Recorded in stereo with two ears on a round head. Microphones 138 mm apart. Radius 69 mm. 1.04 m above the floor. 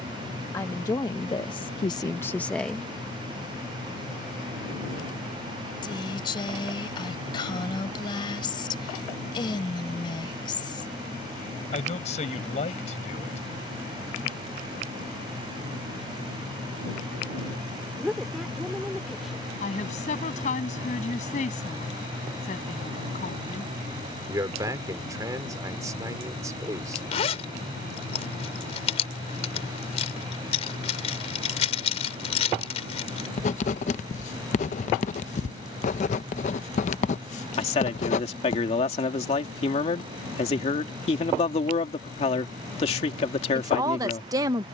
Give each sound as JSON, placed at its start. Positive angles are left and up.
{"t": 0.5, "sound": "a woman speaking", "side_deg": 20}
{"t": 5.8, "sound": "a woman speaking", "side_deg": 30}
{"t": 11.7, "sound": "a man speaking", "side_deg": 50}
{"t": 18.0, "sound": "a woman speaking", "side_deg": 0}
{"t": 19.6, "sound": "a woman speaking", "side_deg": 50}
{"t": 24.3, "sound": "a man speaking", "side_deg": -25}
{"t": 27.1, "sound": "a zipper", "side_deg": 45}
{"t": 33.4, "sound": "writing", "side_deg": 50}
{"t": 37.6, "sound": "a man speaking", "side_deg": 40}
{"t": 43.5, "sound": "a woman speaking", "side_deg": -25}